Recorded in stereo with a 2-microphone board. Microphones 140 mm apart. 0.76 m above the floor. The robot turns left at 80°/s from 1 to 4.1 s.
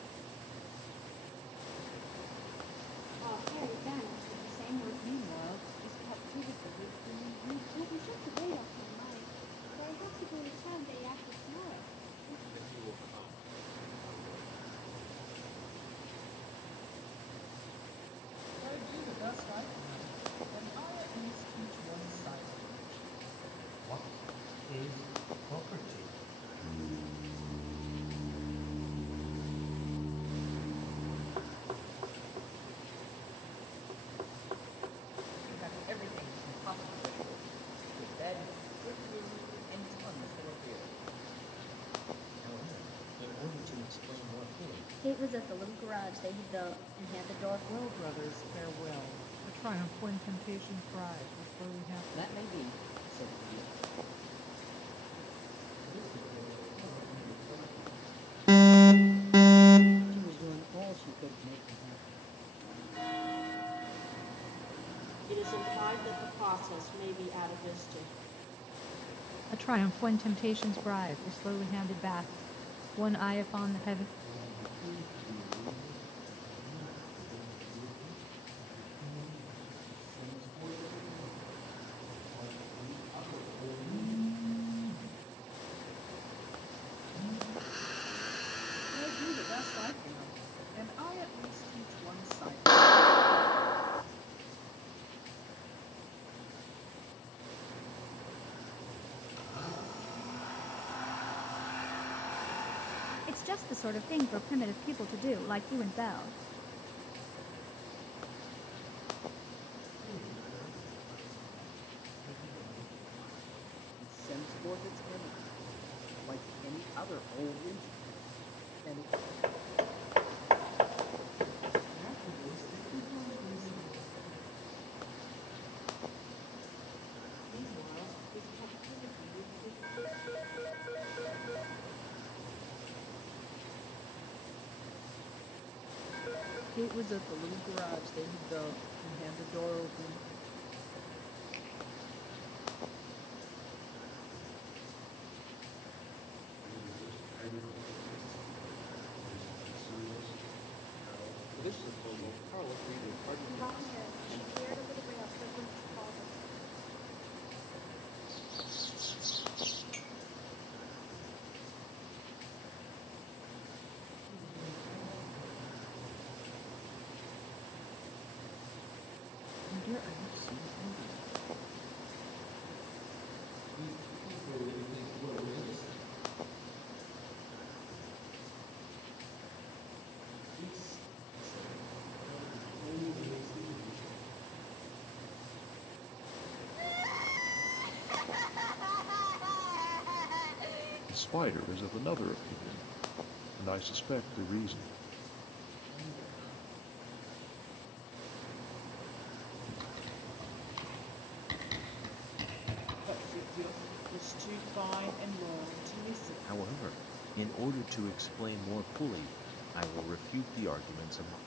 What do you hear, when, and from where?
3.2 s a woman speaking: 110° right, 2 m; by 4.9 s straight behind, 2 m
5.0 s a woman speaking: 60° left (ahead or behind), 1.2 m
7.7 s a woman speaking: 55° left (ahead or behind), 1.5 m
12.5 s a man speaking: 30° right (ahead or behind), 2.5 m
18.6 s a woman speaking: 45° right (ahead or behind), 3.5 m
23.8 s a man speaking: 10° left (ahead or behind), 4.5 m
26.6 s singing: 35° right (ahead or behind), 6 m
31.4 s knocking: 60° right (ahead or behind), 1.7 m
35.5 s a man speaking: 20° right (ahead or behind), 4 m
42.4 s a man speaking: 30° right (ahead or behind), 3.5 m
45.0 s a woman speaking: 10° right (ahead or behind), 1.3 m
47.7 s a woman speaking: 20° left (ahead or behind), 0.8 m
49.4 s a woman speaking: 20° right (ahead or behind), 0.7 m
52.1 s a man speaking: 50° left (ahead or behind), 0.8 m
55.9 s a man speaking: 80° right, 8.5 m
58.5 s an alarm: 30° right (ahead or behind), 1.0 m
60.1 s a man speaking: 50° right (ahead or behind), 0.9 m
62.6 s a bell: 15° left (ahead or behind), 4.5 m
65.3 s a woman speaking: 55° right (ahead or behind), 1.9 m
69.5 s a woman speaking: 5° left (ahead or behind), 0.6 m
74.2 s a man speaking: 70° right (ahead or behind), 7.5 m
79.9 s a man speaking: 50° right (ahead or behind), 6 m
83.8 s a phone buzzing: 30° left (ahead or behind), 3.5 m
87.5 s a blender: centre (ahead or behind), 1.4 m
88.9 s a woman speaking: 20° right (ahead or behind), 1.6 m
92.7 s a clap: 30° left (ahead or behind), 0.6 m
99.4 s a blender: 20° left (ahead or behind), 8.5 m
103.3 s a woman speaking: 15° left (ahead or behind), 0.5 m
110.0 s a man speaking: 15° left (ahead or behind), 4 m
114.0 s a man speaking: 25° left (ahead or behind), 1.0 m
119.1 s hammering: 65° right (ahead or behind), 0.7 m
121.9 s a woman speaking: 20° right (ahead or behind), 5.5 m
127.5 s a woman speaking: 50° left (ahead or behind), 3 m
129.8 s a phone ringing: 15° left (ahead or behind), 2 m
136.7 s a woman speaking: 5° left (ahead or behind), 0.7 m
141.5 s a finger snap: 85° right, 5 m
146.6 s a man speaking: 10° left (ahead or behind), 9 m
151.6 s a man speaking: 70° left (ahead or behind), 2.5 m
153.4 s a woman speaking: 5° left (ahead or behind), 3.5 m
158.3 s a bird: 35° left (ahead or behind), 0.9 m
159.9 s a clink: 5° left (ahead or behind), 0.6 m
164.3 s a man speaking: 70° right (ahead or behind), 7 m
169.7 s a man speaking: 15° right (ahead or behind), 1.0 m
173.7 s a man speaking: 40° right (ahead or behind), 6.5 m
180.6 s a man speaking: 85° right, 8.5 m
186.7 s crying: 25° right (ahead or behind), 0.9 m
191.1 s a man speaking: 45° left (ahead or behind), 0.9 m
195.9 s a man speaking: 35° right (ahead or behind), 8.5 m
199.7 s typing on a keyboard: 35° right (ahead or behind), 5 m
203.1 s a woman speaking: 60° right (ahead or behind), 1.5 m
206.4 s a man speaking: 25° left (ahead or behind), 0.6 m